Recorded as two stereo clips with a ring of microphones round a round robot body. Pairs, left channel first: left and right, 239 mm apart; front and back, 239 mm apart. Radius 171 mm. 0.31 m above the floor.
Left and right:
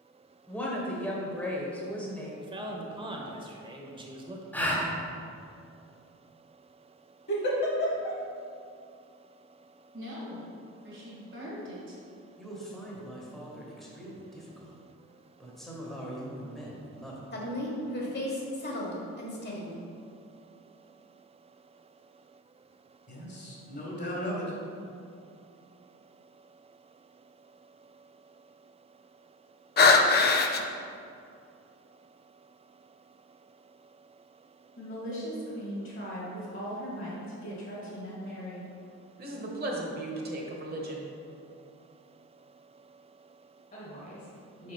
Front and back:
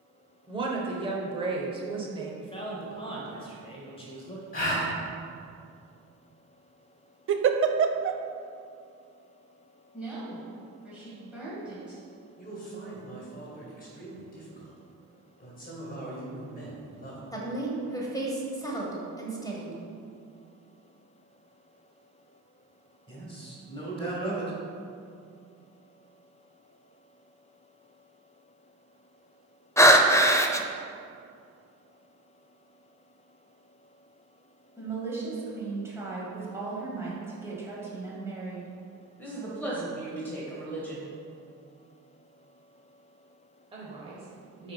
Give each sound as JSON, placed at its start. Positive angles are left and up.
{"t": 0.5, "sound": "a woman speaking", "azimuth_deg": 165, "distance_m": 0.9}
{"t": 2.4, "sound": "a man speaking", "azimuth_deg": -45, "distance_m": 1.0}
{"t": 4.5, "sound": "a gasp", "azimuth_deg": 10, "distance_m": 1.5}
{"t": 7.3, "sound": "a giggle", "azimuth_deg": 140, "distance_m": 0.6}
{"t": 9.9, "sound": "a woman speaking", "azimuth_deg": -95, "distance_m": 1.7}
{"t": 12.4, "sound": "a man speaking", "azimuth_deg": 0, "distance_m": 1.7}
{"t": 17.3, "sound": "a woman speaking", "azimuth_deg": 70, "distance_m": 1.6}
{"t": 23.1, "sound": "a man speaking", "azimuth_deg": 60, "distance_m": 1.9}
{"t": 29.8, "sound": "breathing", "azimuth_deg": 75, "distance_m": 0.5}
{"t": 34.8, "sound": "a woman speaking", "azimuth_deg": 105, "distance_m": 2.0}
{"t": 39.2, "sound": "a woman speaking", "azimuth_deg": -80, "distance_m": 1.1}
{"t": 43.7, "sound": "a woman speaking", "azimuth_deg": 125, "distance_m": 1.2}